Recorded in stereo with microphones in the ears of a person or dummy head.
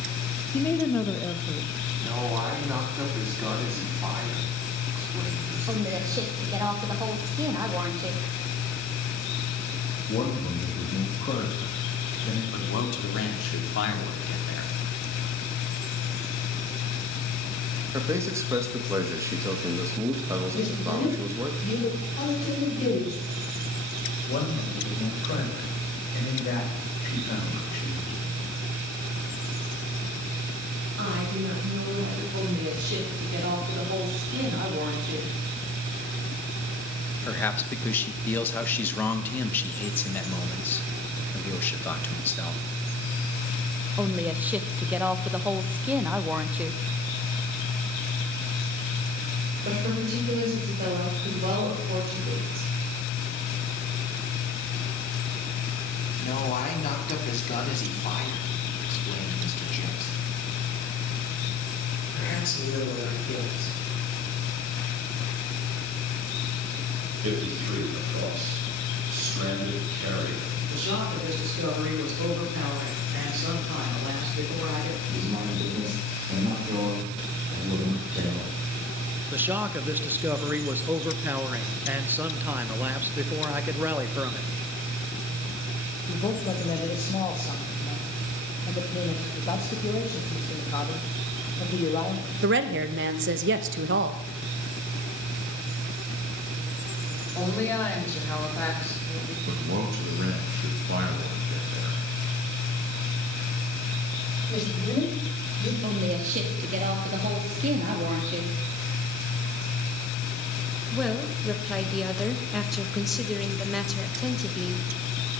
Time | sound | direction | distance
0.5 | a woman speaking | 10° left (ahead or behind) | 1.0 m
2.0 | a man speaking | 10° right (ahead or behind) | 3.5 m
5.7 | a woman speaking | 20° right (ahead or behind) | 1.6 m
10.1 | a man speaking | 30° left (ahead or behind) | 2 m
12.5 | a man speaking | 80° left | 2.5 m
17.9 | a man speaking | 15° right (ahead or behind) | 1.5 m
20.5 | a man speaking | 45° left (ahead or behind) | 6.5 m
24.3 | a man speaking | 55° left (ahead or behind) | 4 m
31.0 | a woman speaking | 65° right (ahead or behind) | 6 m
32.3 | a woman speaking | 60° right (ahead or behind) | 3 m
37.2 | a man speaking | 10° left (ahead or behind) | 1.1 m
44.0 | a woman speaking | 10° right (ahead or behind) | 0.8 m
49.6 | a woman speaking | 45° right (ahead or behind) | 4.5 m
56.2 | a man speaking | 45° left (ahead or behind) | 3 m
62.1 | a man speaking | 65° left (ahead or behind) | 6 m
67.2 | a man speaking | 85° right | 4 m
70.7 | a man speaking | 75° right (ahead or behind) | 4 m
75.1 | a man speaking | 40° right (ahead or behind) | 3 m
79.3 | a man speaking | 15° right (ahead or behind) | 0.8 m
86.1 | a man speaking | 25° left (ahead or behind) | 1.4 m
92.4 | a woman speaking | 60° right (ahead or behind) | 0.9 m
97.3 | a woman speaking | 10° left (ahead or behind) | 3 m
99.5 | a man speaking | 60° right (ahead or behind) | 1.7 m
104.5 | a man speaking | 25° left (ahead or behind) | 4.5 m
105.8 | a woman speaking | 45° right (ahead or behind) | 1.7 m
110.9 | a woman speaking | centre (ahead or behind) | 1.3 m